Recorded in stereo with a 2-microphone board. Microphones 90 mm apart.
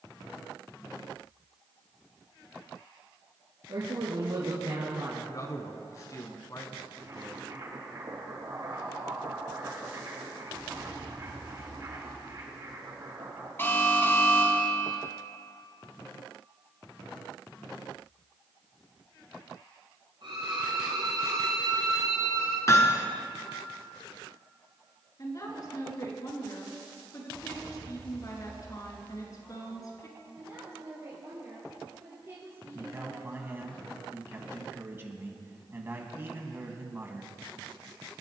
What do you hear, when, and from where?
3.7 s a man speaking: 65° right (ahead or behind), 3 m
5.3 s a man speaking: 40° left (ahead or behind), 1.4 m
7.0 s boiling: 50° right (ahead or behind), 4.5 m
13.6 s an alarm: 25° left (ahead or behind), 1.4 m
20.2 s a violin: 70° right (ahead or behind), 4.5 m
22.7 s hammering: 35° left (ahead or behind), 1.3 m
25.2 s a woman speaking: 40° left (ahead or behind), 3 m
30.3 s a woman speaking: 30° right (ahead or behind), 3.5 m
32.8 s a man speaking: 25° right (ahead or behind), 1.7 m